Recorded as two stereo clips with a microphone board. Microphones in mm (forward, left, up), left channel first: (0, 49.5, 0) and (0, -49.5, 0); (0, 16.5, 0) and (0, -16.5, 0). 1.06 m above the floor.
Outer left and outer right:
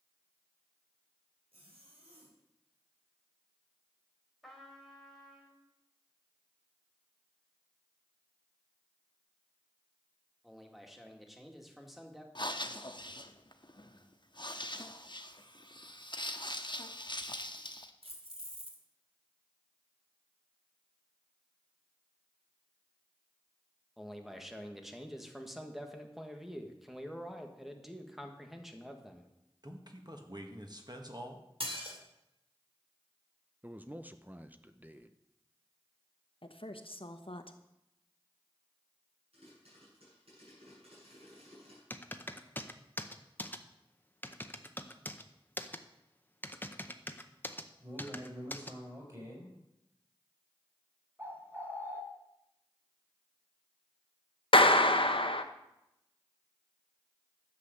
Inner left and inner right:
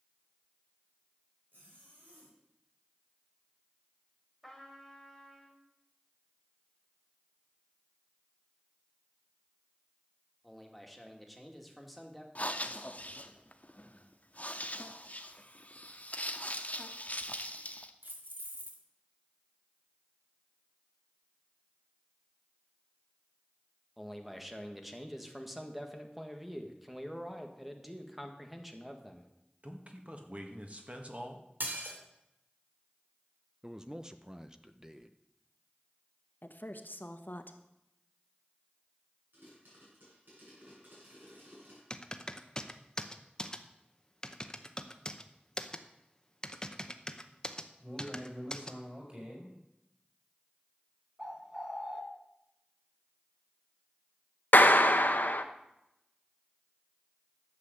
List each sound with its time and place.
1.5 s a zipper: 80° right, 4.5 m
4.4 s a trumpet: centre (ahead or behind), 2.5 m
10.4 s a man speaking: centre (ahead or behind), 1.8 m
12.3 s breathing: 50° left (ahead or behind), 0.9 m
18.0 s keys jangling: 70° right (ahead or behind), 1.9 m
24.0 s a man speaking: 5° right (ahead or behind), 1.5 m
29.6 s a man speaking: 45° right (ahead or behind), 1.6 m
31.6 s dishes clattering: 65° right (ahead or behind), 2 m
33.6 s a man speaking: 15° right (ahead or behind), 0.7 m
36.4 s a woman speaking: 65° left (ahead or behind), 1.2 m
39.3 s a pop: 80° right, 8.5 m
41.9 s typing on a keyboard: 20° left (ahead or behind), 0.8 m
47.8 s a man speaking: 40° right (ahead or behind), 5.5 m
51.2 s a bird: 20° right (ahead or behind), 2.0 m
54.5 s a clap: 65° left (ahead or behind), 0.8 m